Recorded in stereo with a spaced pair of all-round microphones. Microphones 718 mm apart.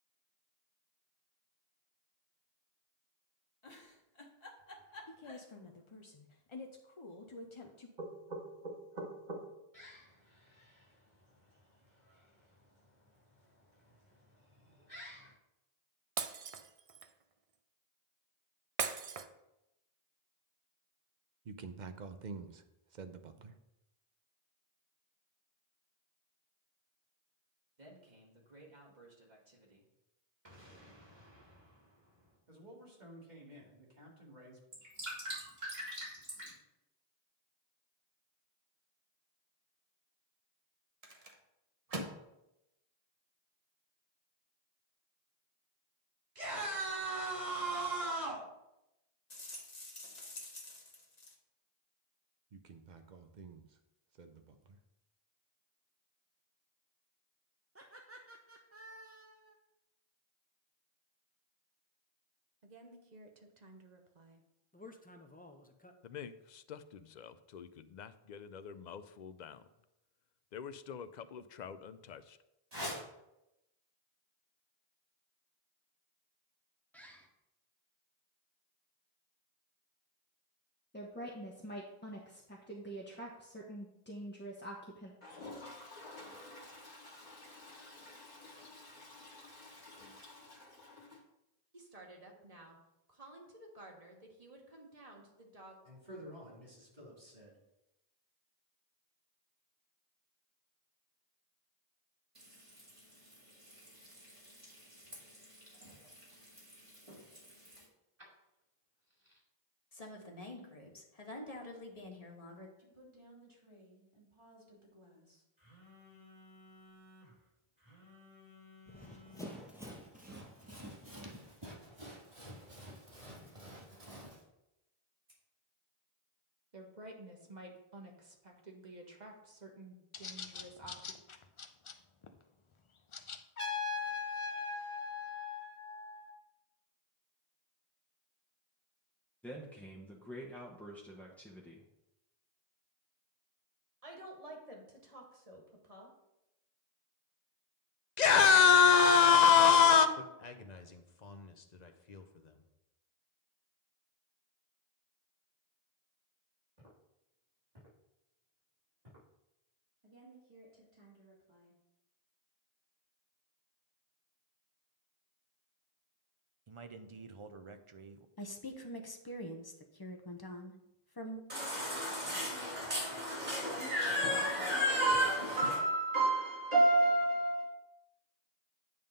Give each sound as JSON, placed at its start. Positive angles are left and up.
{"t": 3.6, "sound": "a giggle", "side_deg": 65, "distance_m": 1.3}
{"t": 5.1, "sound": "a woman speaking", "side_deg": 45, "distance_m": 0.7}
{"t": 8.0, "sound": "knocking", "side_deg": -80, "distance_m": 1.3}
{"t": 9.7, "sound": "a bird", "side_deg": -25, "distance_m": 2.5}
{"t": 16.2, "sound": "breaking glass", "side_deg": -55, "distance_m": 0.6}
{"t": 21.4, "sound": "a man speaking", "side_deg": -85, "distance_m": 0.8}
{"t": 27.8, "sound": "a man speaking", "side_deg": -80, "distance_m": 1.8}
{"t": 30.4, "sound": "an explosion", "side_deg": -35, "distance_m": 2.5}
{"t": 32.5, "sound": "a man speaking", "side_deg": -85, "distance_m": 2.5}
{"t": 34.7, "sound": "dripping", "side_deg": -85, "distance_m": 3.0}
{"t": 41.0, "sound": "a rattle", "side_deg": -55, "distance_m": 1.2}
{"t": 46.4, "sound": "a scream", "side_deg": -80, "distance_m": 3.0}
{"t": 49.3, "sound": "a rattle", "side_deg": 65, "distance_m": 1.4}
{"t": 52.5, "sound": "a man speaking", "side_deg": -80, "distance_m": 0.8}
{"t": 57.8, "sound": "laughter", "side_deg": -20, "distance_m": 0.6}
{"t": 62.6, "sound": "a woman speaking", "side_deg": -70, "distance_m": 1.1}
{"t": 64.7, "sound": "a man speaking", "side_deg": 15, "distance_m": 0.6}
{"t": 66.0, "sound": "a man speaking", "side_deg": 80, "distance_m": 0.6}
{"t": 72.7, "sound": "a whoosh", "side_deg": -60, "distance_m": 4.5}
{"t": 76.9, "sound": "a bird", "side_deg": 0, "distance_m": 0.9}
{"t": 80.9, "sound": "a woman speaking", "side_deg": 15, "distance_m": 1.0}
{"t": 85.2, "sound": "a toilet flushing", "side_deg": 75, "distance_m": 1.8}
{"t": 91.7, "sound": "a woman speaking", "side_deg": -55, "distance_m": 1.7}
{"t": 95.8, "sound": "a man speaking", "side_deg": -80, "distance_m": 3.5}
{"t": 102.3, "sound": "frying", "side_deg": -45, "distance_m": 2.0}
{"t": 108.2, "sound": "keys jangling", "side_deg": -35, "distance_m": 2.5}
{"t": 109.9, "sound": "a woman speaking", "side_deg": 55, "distance_m": 1.6}
{"t": 112.8, "sound": "a woman speaking", "side_deg": -40, "distance_m": 3.0}
{"t": 115.6, "sound": "a phone buzzing", "side_deg": -65, "distance_m": 4.5}
{"t": 118.9, "sound": "running footsteps", "side_deg": 15, "distance_m": 1.6}
{"t": 125.3, "sound": "scissors", "side_deg": -50, "distance_m": 3.5}
{"t": 126.7, "sound": "a woman speaking", "side_deg": -80, "distance_m": 1.7}
{"t": 130.1, "sound": "a bird", "side_deg": 45, "distance_m": 0.6}
{"t": 133.6, "sound": "a trumpet", "side_deg": 65, "distance_m": 2.0}
{"t": 139.4, "sound": "a man speaking", "side_deg": 0, "distance_m": 1.0}
{"t": 144.0, "sound": "a woman speaking", "side_deg": -55, "distance_m": 1.8}
{"t": 148.2, "sound": "a scream", "side_deg": 70, "distance_m": 0.8}
{"t": 150.2, "sound": "a man speaking", "side_deg": 70, "distance_m": 1.0}
{"t": 156.8, "sound": "footsteps", "side_deg": -65, "distance_m": 4.5}
{"t": 160.0, "sound": "a woman speaking", "side_deg": -45, "distance_m": 2.5}
{"t": 166.7, "sound": "a man speaking", "side_deg": -45, "distance_m": 0.6}
{"t": 168.4, "sound": "a woman speaking", "side_deg": 30, "distance_m": 0.9}
{"t": 171.5, "sound": "a baby crying", "side_deg": -80, "distance_m": 3.5}
{"t": 175.0, "sound": "a piano", "side_deg": -65, "distance_m": 3.0}